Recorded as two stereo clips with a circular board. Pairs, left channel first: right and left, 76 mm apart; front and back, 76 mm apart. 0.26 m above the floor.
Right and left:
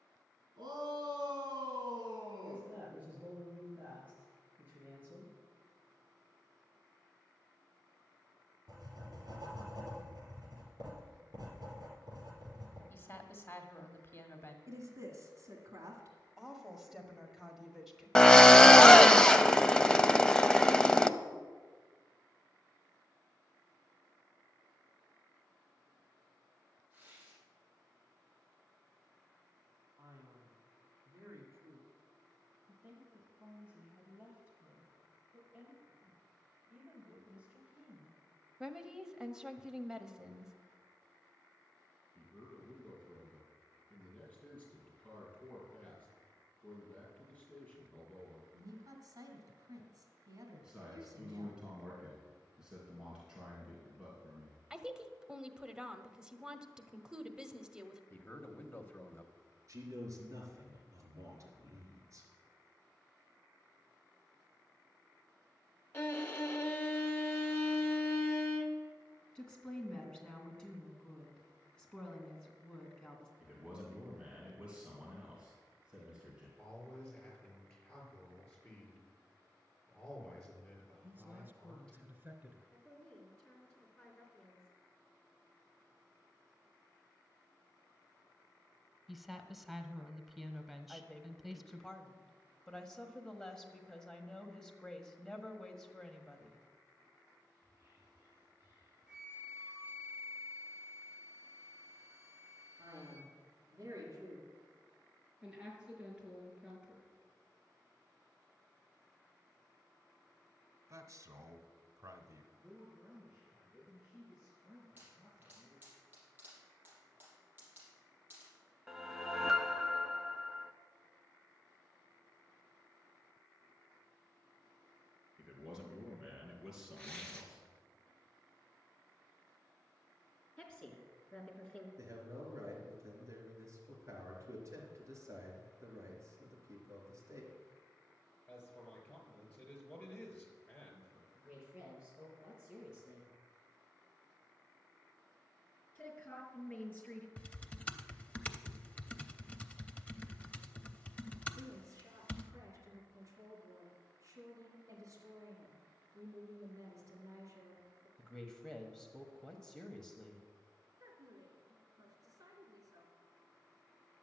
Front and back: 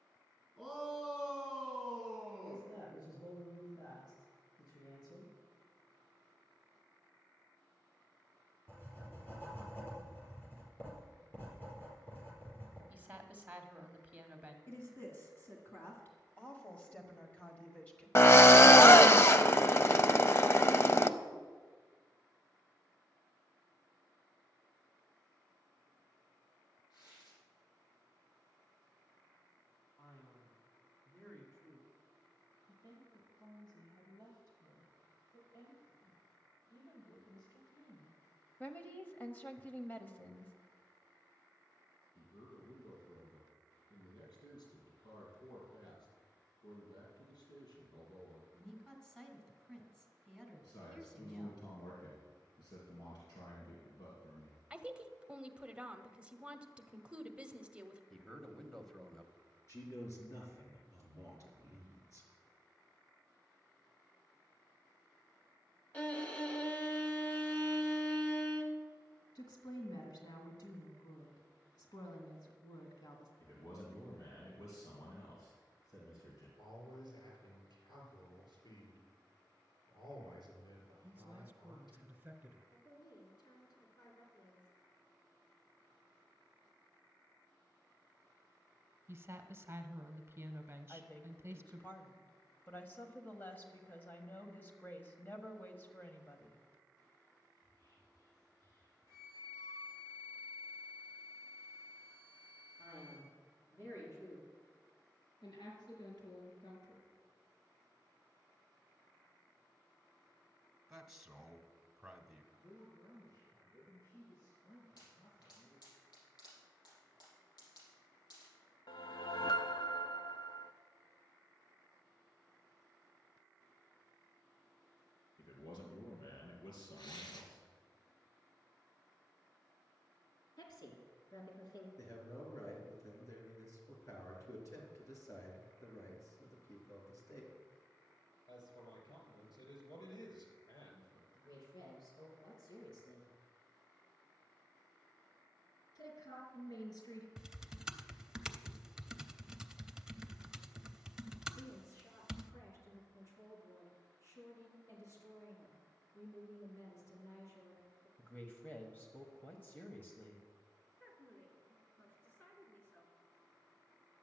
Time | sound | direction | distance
0.6 | a shout | 85° left | 3.5 m
2.4 | a man speaking | 20° left | 6 m
8.7 | writing | 60° left | 4.5 m
12.9 | a woman speaking | 120° right | 1.5 m
14.7 | a woman speaking | 60° left | 1.8 m
16.4 | a woman speaking | 15° left | 1.5 m
18.1 | a drill | 20° right | 0.5 m
26.9 | tearing paper | 25° left | 5 m
30.0 | a man speaking | 50° left | 2.5 m
32.7 | a woman speaking | 15° left | 4.5 m
38.6 | a woman speaking | 20° left | 1.0 m
42.1 | a man speaking | 20° right | 6 m
48.5 | a woman speaking | 85° left | 2.5 m
50.6 | a man speaking | 10° left | 3 m
54.7 | a woman speaking | 145° left | 0.9 m
58.1 | a man speaking | 80° right | 1.1 m
59.7 | a man speaking | 50° left | 4.5 m
65.9 | a violin | 55° right | 1.3 m
69.3 | a woman speaking | 10° right | 3 m
73.4 | a man speaking | 15° left | 2.5 m
76.6 | a man speaking | 15° right | 4.5 m
81.0 | a man speaking | 130° left | 1.5 m
82.7 | a woman speaking | 15° right | 4 m
89.1 | a woman speaking | 175° left | 1.1 m
90.9 | a woman speaking | 20° right | 1.5 m
97.5 | whispering | 25° left | 6.5 m
99.1 | a flute | 10° left | 5.5 m
102.8 | a man speaking | 45° left | 5 m
105.4 | a woman speaking | 10° left | 4.5 m
110.9 | a man speaking | 100° left | 1.4 m
112.6 | a man speaking | 10° left | 6.5 m
115.0 | a pop | 25° left | 5.5 m
118.9 | a whoosh | 5° left | 0.6 m
125.4 | a man speaking | 10° left | 3.5 m
127.0 | tearing paper | 15° right | 2 m
130.6 | a woman speaking | 15° right | 3 m
132.0 | a man speaking | 45° left | 4.5 m
138.5 | a man speaking | 20° right | 4 m
141.3 | a woman speaking | 15° left | 6.5 m
145.9 | a woman speaking | 25° right | 5 m
147.4 | typing on a keyboard | 115° right | 0.6 m
151.6 | a woman speaking | 50° left | 5 m
158.2 | a woman speaking | 15° right | 1.2 m
161.0 | a woman speaking | 65° left | 3 m